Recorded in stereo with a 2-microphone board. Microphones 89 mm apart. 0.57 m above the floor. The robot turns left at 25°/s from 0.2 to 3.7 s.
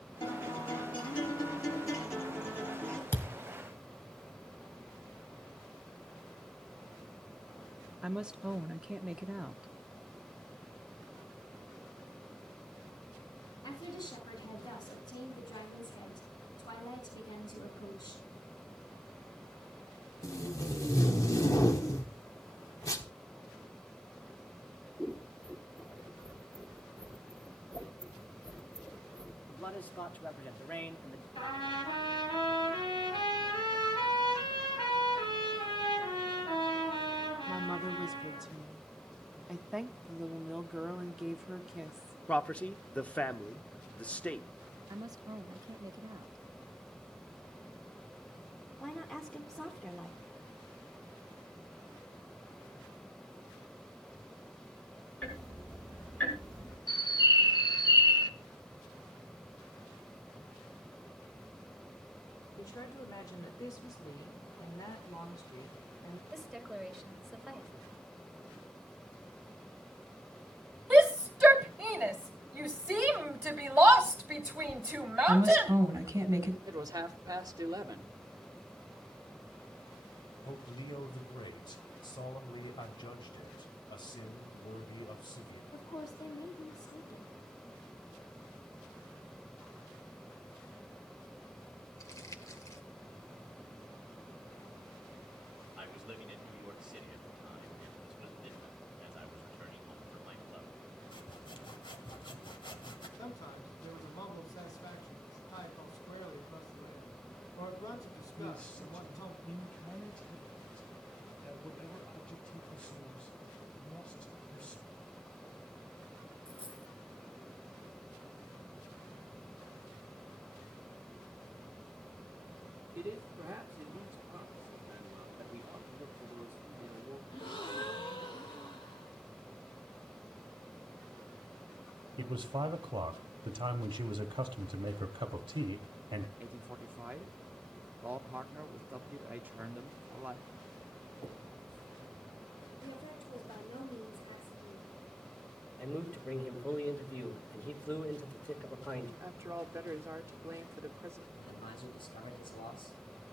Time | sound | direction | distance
0.2 | a guitar | 80° left | 7 m
3.1 | a thud | 30° left (ahead or behind) | 1.5 m
8.0 | a woman speaking | 10° right (ahead or behind) | 0.9 m
13.6 | a woman speaking | 50° left (ahead or behind) | 7 m
20.2 | tape being pulled | 40° left (ahead or behind) | 1.3 m
25.0 | scissors | 30° left (ahead or behind) | 2 m
29.5 | a man speaking | 20° left (ahead or behind) | 1.3 m
31.4 | a trumpet | 85° left | 8 m
37.5 | a woman speaking | 5° right (ahead or behind) | 1.0 m
42.3 | a man speaking | 15° left (ahead or behind) | 0.9 m
44.9 | a woman speaking | 45° right (ahead or behind) | 0.9 m
48.8 | a woman speaking | 5° left (ahead or behind) | 1.3 m
55.2 | ticking | 10° left (ahead or behind) | 6 m
56.9 | a bird | 50° left (ahead or behind) | 0.7 m
62.6 | a woman speaking | 45° left (ahead or behind) | 1.8 m
66.3 | a woman speaking | centre (ahead or behind) | 2.5 m
70.9 | a shout | 10° right (ahead or behind) | 1.9 m
75.3 | a woman speaking | 30° right (ahead or behind) | 3.5 m
76.7 | a man speaking | 45° right (ahead or behind) | 1.4 m
80.4 | a man speaking | 65° left (ahead or behind) | 3.5 m
85.7 | a woman speaking | 60° left (ahead or behind) | 3 m
92.0 | crumpling | 40° left (ahead or behind) | 1.4 m
95.8 | a man speaking | 10° right (ahead or behind) | 3.5 m
101.1 | sawing | 65° left (ahead or behind) | 1.6 m
103.2 | a man speaking | 45° left (ahead or behind) | 4.5 m
108.4 | a man speaking | 10° left (ahead or behind) | 3.5 m
116.5 | a dropped coin | 80° left | 2 m
122.9 | a man speaking | 25° right (ahead or behind) | 1.6 m
127.3 | a gasp | 70° left (ahead or behind) | 1.5 m
132.2 | a man speaking | 60° right (ahead or behind) | 1.3 m
136.4 | a man speaking | 20° right (ahead or behind) | 0.8 m
141.2 | a finger snap | 55° left (ahead or behind) | 3 m
142.8 | a woman speaking | 80° left | 8 m
145.8 | a man speaking | 15° left (ahead or behind) | 2.5 m
149.2 | a woman speaking | 30° right (ahead or behind) | 1.2 m
151.3 | a man speaking | 75° left (ahead or behind) | 5 m